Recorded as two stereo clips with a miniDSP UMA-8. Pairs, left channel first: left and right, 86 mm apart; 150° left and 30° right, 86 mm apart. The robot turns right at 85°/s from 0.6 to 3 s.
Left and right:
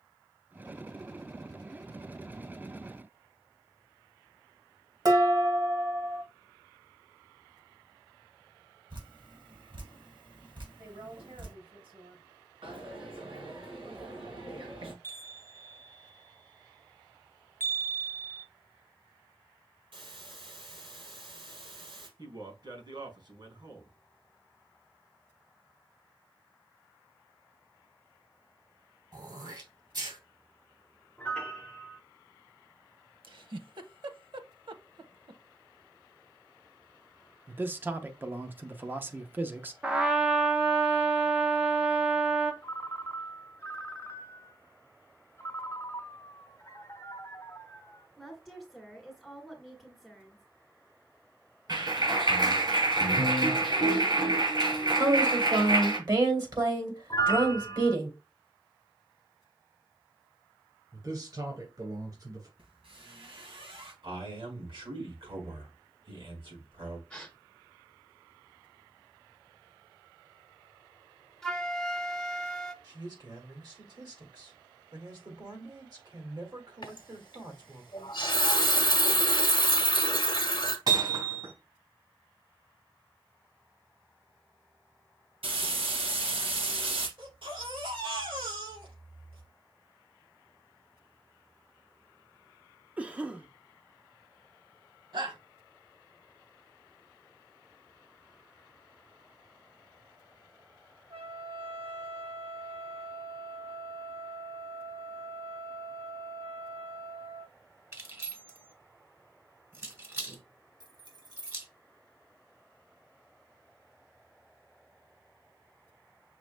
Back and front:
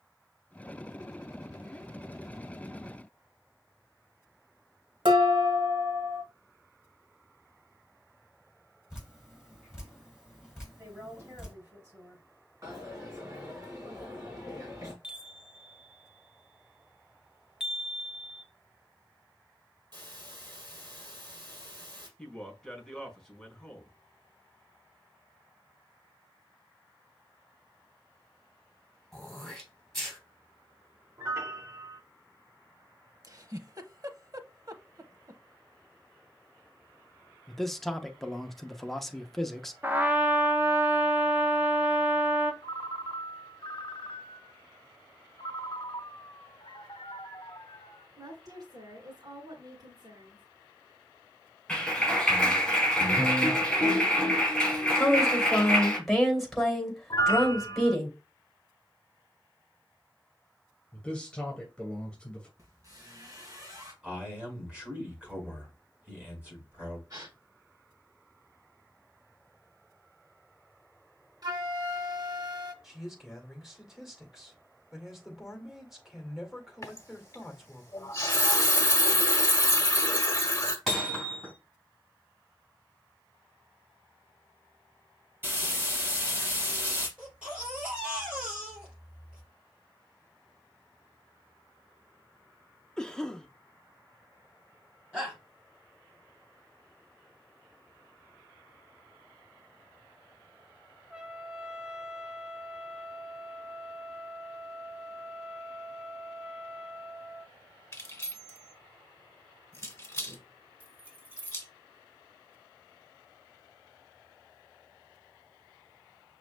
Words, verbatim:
They roll terribly footsore. He walked out of the office and went home. This topic belongs to the philosophy of physics. Love, dear sir, is all what me concerns. Colors are flying, bands playing, drums beating. This topic belongs to the... I am tree comber, he answered proud. She is gathering statistics, but as the barmaids can never collect their thoughts, well...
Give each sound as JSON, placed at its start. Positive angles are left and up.
{"t": 5.0, "sound": "dishes clattering", "azimuth_deg": -45, "distance_m": 1.8}
{"t": 8.9, "sound": "dripping", "azimuth_deg": -110, "distance_m": 3.0}
{"t": 10.8, "sound": "a woman speaking", "azimuth_deg": -90, "distance_m": 4.5}
{"t": 12.6, "sound": "a dropped coin", "azimuth_deg": -85, "distance_m": 2.5}
{"t": 15.0, "sound": "a chime", "azimuth_deg": 45, "distance_m": 0.6}
{"t": 19.9, "sound": "a hiss", "azimuth_deg": -70, "distance_m": 2.5}
{"t": 22.2, "sound": "a man speaking", "azimuth_deg": -120, "distance_m": 4.5}
{"t": 29.1, "sound": "throat clearing", "azimuth_deg": -120, "distance_m": 2.5}
{"t": 31.2, "sound": "a piano", "azimuth_deg": 15, "distance_m": 0.8}
{"t": 33.2, "sound": "a giggle", "azimuth_deg": -75, "distance_m": 0.6}
{"t": 37.5, "sound": "a man speaking", "azimuth_deg": -125, "distance_m": 0.6}
{"t": 39.8, "sound": "a trumpet", "azimuth_deg": -30, "distance_m": 0.6}
{"t": 42.6, "sound": "a ringtone", "azimuth_deg": 145, "distance_m": 0.7}
{"t": 48.2, "sound": "a woman speaking", "azimuth_deg": 5, "distance_m": 2.0}
{"t": 51.7, "sound": "a clap", "azimuth_deg": -125, "distance_m": 3.5}
{"t": 55.0, "sound": "a woman speaking", "azimuth_deg": -120, "distance_m": 2.5}
{"t": 57.1, "sound": "a piano", "azimuth_deg": 130, "distance_m": 1.0}
{"t": 60.9, "sound": "a man speaking", "azimuth_deg": -130, "distance_m": 2.5}
{"t": 62.6, "sound": "a squeak", "azimuth_deg": -80, "distance_m": 3.5}
{"t": 64.0, "sound": "a man speaking", "azimuth_deg": -105, "distance_m": 4.5}
{"t": 67.1, "sound": "a gasp", "azimuth_deg": 10, "distance_m": 1.1}
{"t": 71.4, "sound": "a flute", "azimuth_deg": 10, "distance_m": 0.8}
{"t": 72.8, "sound": "a man speaking", "azimuth_deg": -115, "distance_m": 2.0}
{"t": 76.8, "sound": "a running tap", "azimuth_deg": 100, "distance_m": 1.1}
{"t": 80.9, "sound": "hammering", "azimuth_deg": -120, "distance_m": 3.5}
{"t": 85.4, "sound": "frying", "azimuth_deg": -95, "distance_m": 4.0}
{"t": 87.2, "sound": "a baby crying", "azimuth_deg": -105, "distance_m": 4.0}
{"t": 93.0, "sound": "a cough", "azimuth_deg": -140, "distance_m": 0.7}
{"t": 95.1, "sound": "a shout", "azimuth_deg": -110, "distance_m": 4.0}
{"t": 101.1, "sound": "a trumpet", "azimuth_deg": -110, "distance_m": 0.9}
{"t": 107.9, "sound": "keys jangling", "azimuth_deg": -150, "distance_m": 1.3}
{"t": 110.8, "sound": "keys jangling", "azimuth_deg": -90, "distance_m": 1.1}